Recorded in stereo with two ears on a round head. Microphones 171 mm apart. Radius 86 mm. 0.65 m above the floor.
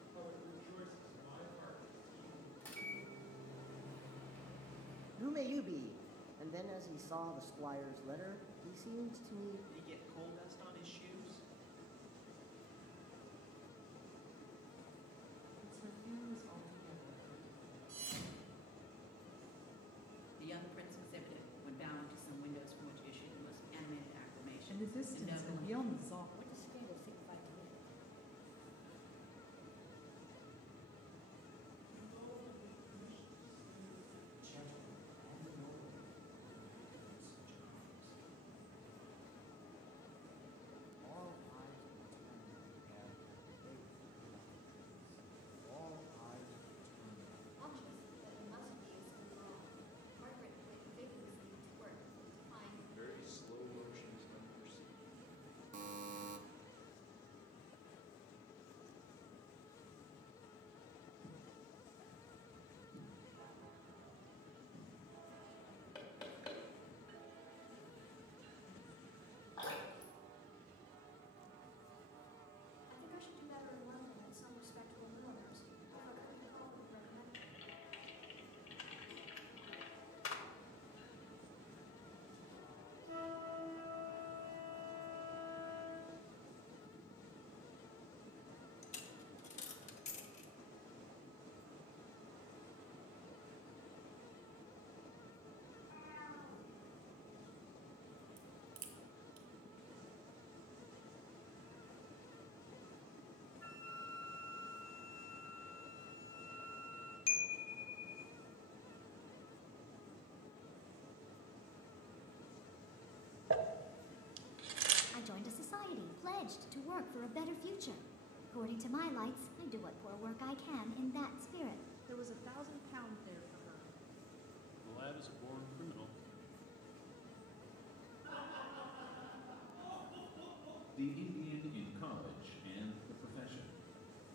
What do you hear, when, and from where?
0.1 s a woman speaking: 65° left (ahead or behind), 3 m
2.6 s a microwave: 10° left (ahead or behind), 1.7 m
5.2 s a man speaking: 15° right (ahead or behind), 0.5 m
9.7 s a man speaking: 5° right (ahead or behind), 1.4 m
15.6 s a woman speaking: 15° right (ahead or behind), 1.0 m
17.9 s a thud: 45° right (ahead or behind), 2 m
20.4 s a woman speaking: 50° left (ahead or behind), 1.5 m
24.7 s a woman speaking: 10° left (ahead or behind), 0.6 m
26.4 s a man speaking: 40° left (ahead or behind), 1.0 m
31.9 s a woman speaking: 45° left (ahead or behind), 4.5 m
34.3 s a man speaking: 15° right (ahead or behind), 3.5 m
41.0 s a man speaking: 10° left (ahead or behind), 0.8 m
45.6 s a man speaking: 15° left (ahead or behind), 0.8 m
47.6 s a woman speaking: centre (ahead or behind), 2.5 m
53.0 s a man speaking: 60° left (ahead or behind), 1.4 m
55.7 s a buzzer: 45° right (ahead or behind), 0.7 m
61.2 s footsteps: 15° left (ahead or behind), 3 m; by 64.9 s 30° left (ahead or behind), 6.5 m
66.0 s knocking: 25° left (ahead or behind), 2.0 m
69.6 s dripping: 25° left (ahead or behind), 4 m
72.9 s a woman speaking: 75° left (ahead or behind), 2.0 m
77.3 s typing on a keyboard: 80° left, 1.0 m
83.0 s a flute: 20° left (ahead or behind), 3 m
88.8 s a dropped coin: 40° left (ahead or behind), 0.9 m
95.7 s a cat meowing: 65° left (ahead or behind), 2.5 m
98.4 s a crack: 50° right (ahead or behind), 1.4 m
103.6 s a flute: 15° left (ahead or behind), 1.6 m
107.3 s a chime: 30° left (ahead or behind), 0.7 m
113.5 s crumpling: 75° right (ahead or behind), 0.7 m
115.1 s a woman speaking: 15° left (ahead or behind), 0.5 m
122.1 s a woman speaking: 20° right (ahead or behind), 0.7 m
124.8 s a man speaking: 25° left (ahead or behind), 0.8 m
128.2 s laughter: 50° right (ahead or behind), 3 m
130.9 s a man speaking: 25° left (ahead or behind), 1.1 m